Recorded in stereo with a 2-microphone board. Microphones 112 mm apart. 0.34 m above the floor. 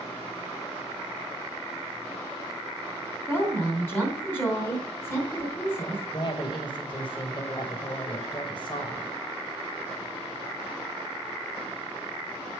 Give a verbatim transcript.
Well, jump for joy, sent for the princess, where the innocent issued, but where the boy with dirty soul.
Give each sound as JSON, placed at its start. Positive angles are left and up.
{"t": 3.3, "sound": "a woman speaking", "side_deg": 20, "distance_m": 3.0}
{"t": 6.1, "sound": "a woman speaking", "side_deg": 45, "distance_m": 1.5}